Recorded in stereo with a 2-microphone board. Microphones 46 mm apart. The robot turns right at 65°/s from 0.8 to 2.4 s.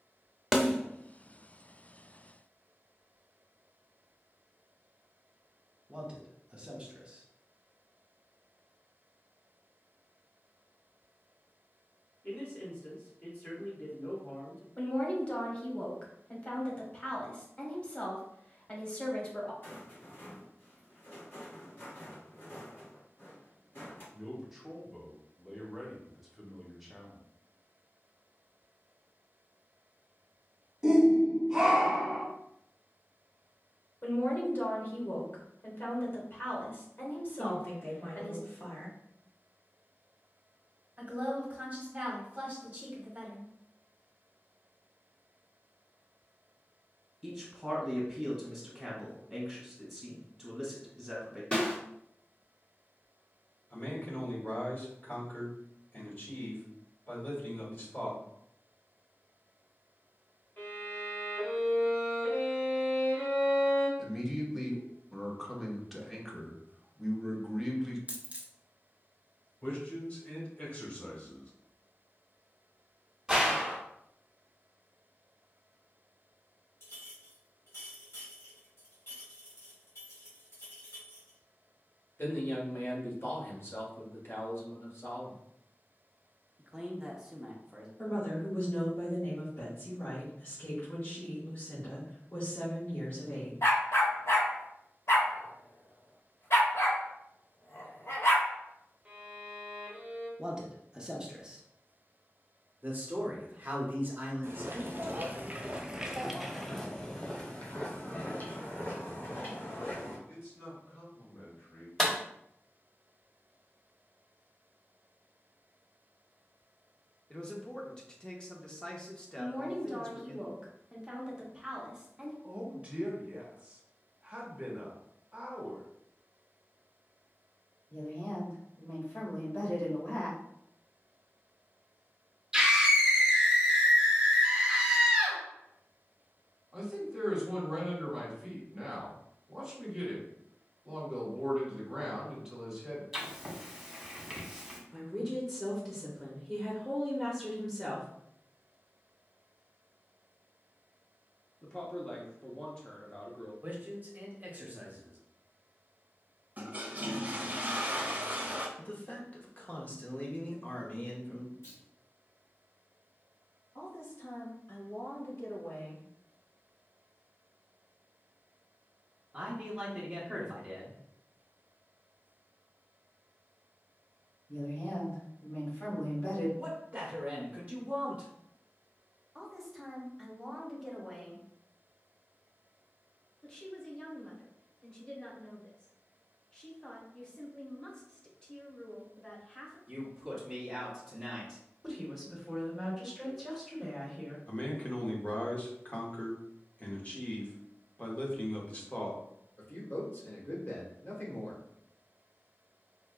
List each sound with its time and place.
0.5 s a snare drum: 10° right (ahead or behind), 0.7 m
5.9 s a man speaking: 25° right (ahead or behind), 0.9 m
12.2 s a man speaking: 40° left (ahead or behind), 1.2 m
14.8 s a woman speaking: 30° left (ahead or behind), 1.2 m
19.6 s a rattle: 45° left (ahead or behind), 1.5 m
24.1 s a man speaking: 5° right (ahead or behind), 1.0 m
30.8 s a shout: 15° right (ahead or behind), 0.7 m
34.0 s a woman speaking: 45° left (ahead or behind), 1.3 m
37.4 s a woman speaking: 55° left (ahead or behind), 1.9 m
41.0 s a woman speaking: 35° right (ahead or behind), 1.5 m
47.2 s a man speaking: 5° right (ahead or behind), 1.6 m
51.5 s a snare drum: 20° left (ahead or behind), 1.4 m
53.7 s a man speaking: 45° left (ahead or behind), 1.9 m
60.6 s a violin: 55° left (ahead or behind), 1.8 m
64.0 s a man speaking: 5° right (ahead or behind), 0.8 m
68.1 s a dropped coin: 30° right (ahead or behind), 0.6 m
69.6 s a man speaking: 30° left (ahead or behind), 1.4 m
73.3 s a gunshot: 15° right (ahead or behind), 1.3 m
76.8 s a clink: 60° left (ahead or behind), 2.0 m
82.2 s a man speaking: 60° left (ahead or behind), 1.3 m
86.6 s a man speaking: 10° right (ahead or behind), 0.7 m
88.0 s a woman speaking: 60° left (ahead or behind), 2 m
93.6 s a dog barking: 70° left (ahead or behind), 0.8 m
99.0 s a violin: 20° right (ahead or behind), 1.0 m
100.4 s a man speaking: 20° right (ahead or behind), 0.7 m
102.8 s a man speaking: 45° right (ahead or behind), 0.9 m
104.4 s footsteps: 65° right (ahead or behind), 1.0 m; by 110.2 s 55° left (ahead or behind), 2.5 m
110.3 s a man speaking: 60° left (ahead or behind), 1.9 m
112.0 s a clap: 10° left (ahead or behind), 1.2 m
117.3 s a man speaking: 20° left (ahead or behind), 0.7 m
119.4 s a woman speaking: 15° right (ahead or behind), 1.1 m
122.4 s a man speaking: 30° right (ahead or behind), 1.1 m
127.9 s a woman speaking: 60° left (ahead or behind), 1.7 m
132.5 s a scream: 20° right (ahead or behind), 1.0 m
136.7 s a man speaking: 15° right (ahead or behind), 1.5 m
143.1 s writing: 10° right (ahead or behind), 1.0 m
144.9 s a woman speaking: 5° left (ahead or behind), 1.0 m
151.6 s a man speaking: 20° left (ahead or behind), 0.7 m
153.6 s a man speaking: 40° right (ahead or behind), 0.9 m
156.6 s a toilet flushing: 40° right (ahead or behind), 0.6 m
158.8 s a man speaking: 35° left (ahead or behind), 0.9 m
161.6 s a clunk: 75° left (ahead or behind), 2 m
163.8 s a woman speaking: 70° left (ahead or behind), 1.7 m
169.3 s a man speaking: 20° right (ahead or behind), 0.8 m
174.5 s a woman speaking: 70° left (ahead or behind), 2 m
176.6 s a man speaking: 35° right (ahead or behind), 1.0 m
179.3 s a woman speaking: 5° right (ahead or behind), 1.0 m
183.4 s a woman speaking: 20° left (ahead or behind), 1.1 m
189.9 s a man speaking: centre (ahead or behind), 1.3 m
191.8 s a woman speaking: centre (ahead or behind), 1.6 m
194.5 s a man speaking: 30° left (ahead or behind), 0.9 m
199.6 s a man speaking: 50° left (ahead or behind), 1.5 m